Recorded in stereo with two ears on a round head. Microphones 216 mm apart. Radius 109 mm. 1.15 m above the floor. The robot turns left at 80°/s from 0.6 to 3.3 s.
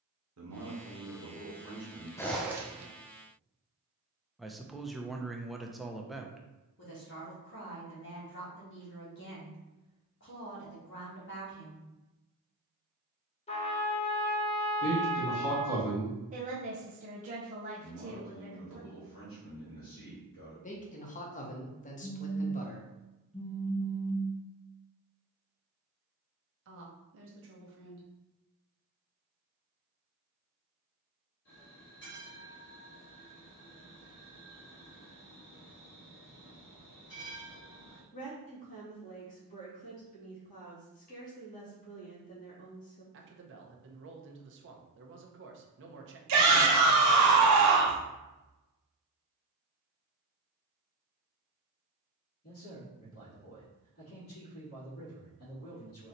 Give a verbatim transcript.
The monopolar local Frenchman's Variety. I suppose you're wondering what it's all about. With a startled cry, the man dropped the needler again, clawed at the ground about him. Baked in a hot oven, They led their sister a dreadful The life, too, with their monoplane of the little complicity. Frenchman in the sea got a Bake in a hot oven, then split and butter. Ah, there's the trouble, friend. Red and Klamath Lakes were eclipsed beneath clouds scarcely less brilliant than their own silver. After the bell had been rolled into the swamp, there was, of course, no more chance. Yes, sir, replied the boy. I came chiefly by the river and the wilderness road.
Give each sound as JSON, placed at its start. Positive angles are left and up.
{"t": 0.4, "sound": "a man speaking", "azimuth_deg": -80, "distance_m": 1.6}
{"t": 2.2, "sound": "a zipper", "azimuth_deg": 15, "distance_m": 0.6}
{"t": 4.4, "sound": "a man speaking", "side_deg": 0, "distance_m": 0.6}
{"t": 6.8, "sound": "a woman speaking", "side_deg": 45, "distance_m": 1.9}
{"t": 13.5, "sound": "a trumpet", "side_deg": 25, "distance_m": 0.7}
{"t": 14.8, "sound": "a man speaking", "side_deg": 65, "distance_m": 2.0}
{"t": 16.3, "sound": "a woman speaking", "side_deg": -30, "distance_m": 0.7}
{"t": 17.8, "sound": "a man speaking", "side_deg": 50, "distance_m": 1.8}
{"t": 20.6, "sound": "a man speaking", "side_deg": 30, "distance_m": 0.9}
{"t": 22.0, "sound": "a phone buzzing", "side_deg": -5, "distance_m": 0.9}
{"t": 26.6, "sound": "a woman speaking", "side_deg": -55, "distance_m": 1.3}
{"t": 31.4, "sound": "a bell", "side_deg": 45, "distance_m": 2.0}
{"t": 38.1, "sound": "a woman speaking", "side_deg": 30, "distance_m": 2.0}
{"t": 43.1, "sound": "a man speaking", "side_deg": -50, "distance_m": 0.8}
{"t": 46.3, "sound": "a shout", "side_deg": -70, "distance_m": 1.5}
{"t": 52.4, "sound": "a man speaking", "side_deg": 40, "distance_m": 2.0}